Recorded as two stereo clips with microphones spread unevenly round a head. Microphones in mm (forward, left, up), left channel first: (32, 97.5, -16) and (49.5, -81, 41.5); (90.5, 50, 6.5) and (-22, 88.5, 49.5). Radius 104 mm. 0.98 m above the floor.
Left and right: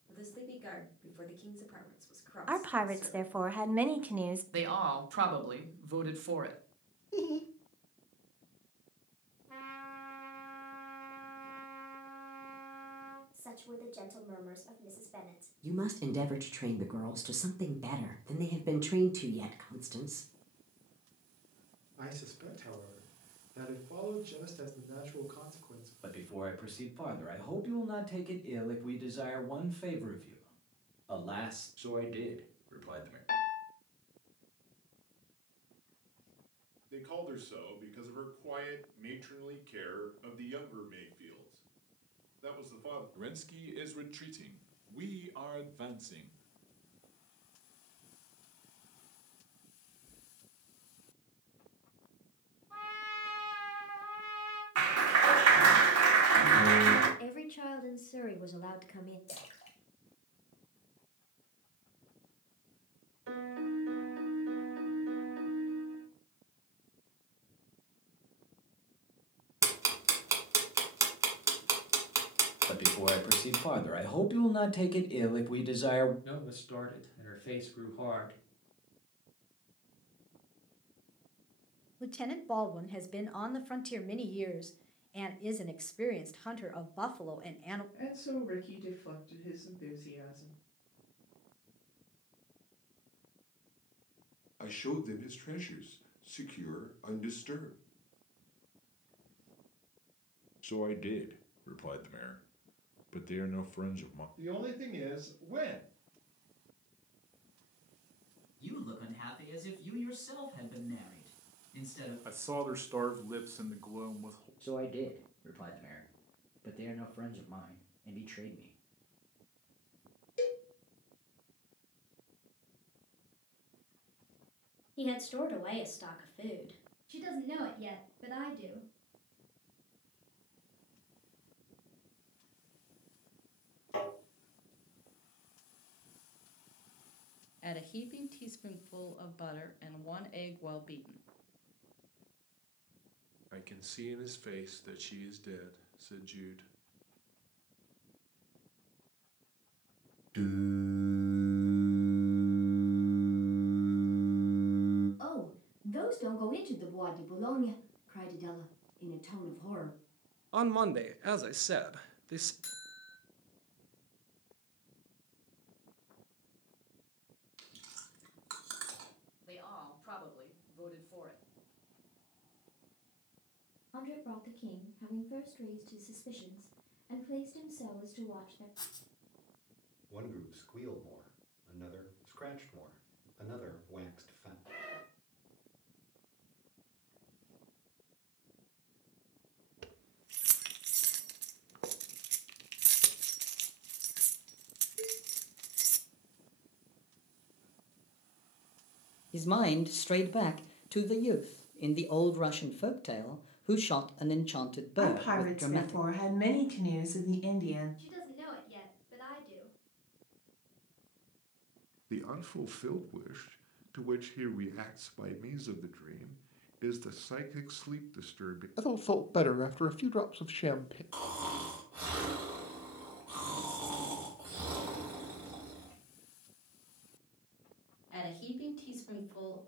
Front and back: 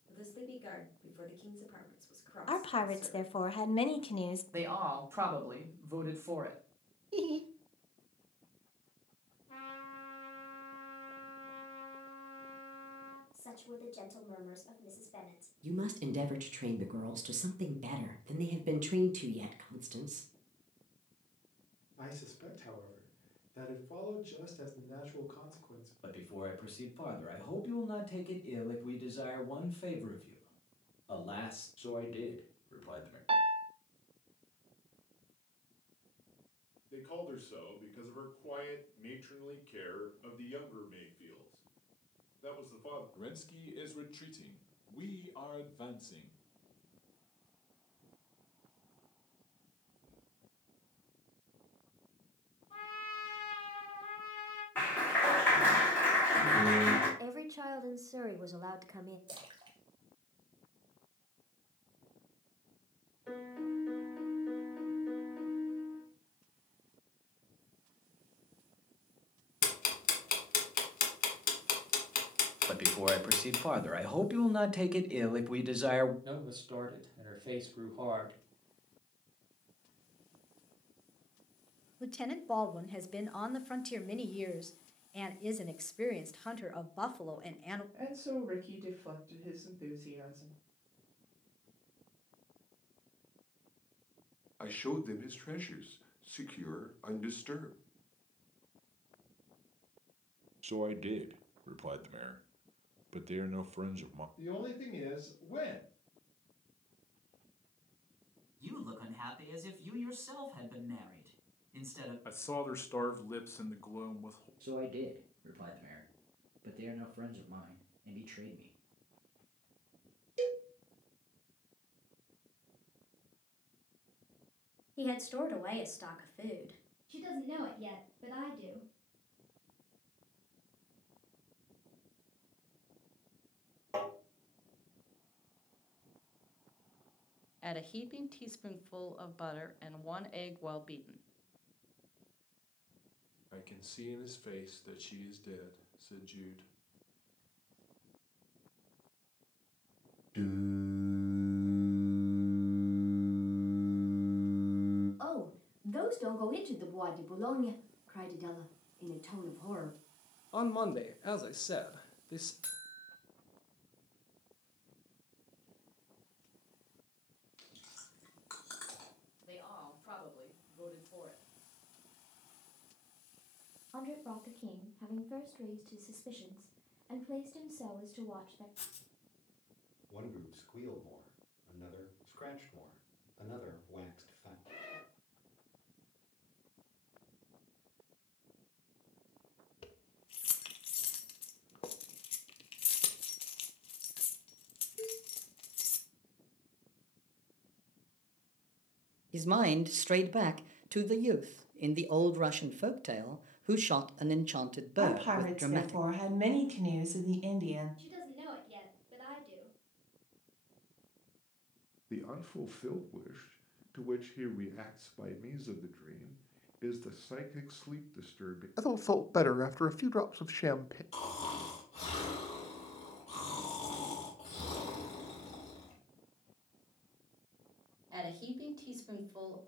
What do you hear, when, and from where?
0.1 s a woman speaking: 25° left, 4.5 m
2.5 s a woman speaking: 5° left, 0.8 m
4.5 s a man speaking: 115° right, 1.1 m
7.1 s laughter: 120° left, 0.6 m
9.5 s a trumpet: 10° left, 3.5 m
13.3 s a woman speaking: straight ahead, 2 m
15.6 s a woman speaking: 175° right, 0.9 m
22.0 s a man speaking: 45° right, 2.5 m
26.0 s a man speaking: 10° left, 2 m
31.8 s a man speaking: 55° right, 2.5 m
33.3 s a piano: 110° left, 0.6 m
36.9 s a man speaking: 55° right, 2 m
43.1 s a man speaking: 60° right, 1.1 m
50.1 s a whoosh: 150° right, 2.0 m
52.7 s a trumpet: 5° left, 4.5 m
54.8 s a clap: 95° right, 1.9 m
57.2 s a woman speaking: 90° left, 1.2 m
59.3 s a splash: 165° left, 0.9 m
63.3 s a piano: 95° right, 0.9 m
69.6 s ticking: 25° right, 1.5 m
72.7 s a man speaking: 65° left, 1.2 m
76.2 s a man speaking: 105° left, 2.5 m
82.0 s a woman speaking: 35° left, 0.9 m
87.9 s a woman speaking: 90° left, 1.8 m
94.6 s a man speaking: 55° left, 1.5 m
100.6 s a man speaking: 120° left, 0.7 m
104.4 s a woman speaking: 35° right, 1.9 m
108.6 s a man speaking: 90° left, 5.5 m
112.2 s a man speaking: 5° left, 0.9 m
114.6 s a man speaking: 175° left, 1.0 m
120.4 s a cowbell: 155° left, 1.6 m
125.0 s a woman speaking: 45° left, 2.0 m
127.1 s a woman speaking: 135° right, 1.3 m
133.9 s tapping: 95° left, 3 m
137.6 s a woman speaking: 60° left, 0.8 m
143.5 s a man speaking: 50° right, 1.0 m
150.3 s singing: 85° right, 2.5 m
155.2 s a woman speaking: 55° left, 3.5 m
160.5 s a man speaking: 60° right, 0.6 m
162.6 s a buzzer: 80° left, 1.5 m
167.6 s chewing: 80° right, 2 m
169.5 s a man speaking: 25° left, 4.5 m
173.9 s a woman speaking: 70° left, 1.8 m
178.8 s writing: 15° left, 1.0 m
180.1 s a man speaking: 10° left, 4 m
184.7 s a cat meowing: 15° left, 5 m
189.8 s keys jangling: 50° right, 0.5 m
195.0 s a cowbell: 75° right, 0.8 m
199.3 s a man speaking: 135° left, 0.6 m
205.0 s a woman speaking: 130° left, 1.6 m
208.0 s a woman speaking: 120° left, 2.5 m
212.1 s a man speaking: 95° right, 0.7 m
218.8 s a man speaking: 40° left, 0.6 m
221.1 s snoring: straight ahead, 3 m
228.1 s a woman speaking: 100° left, 3.5 m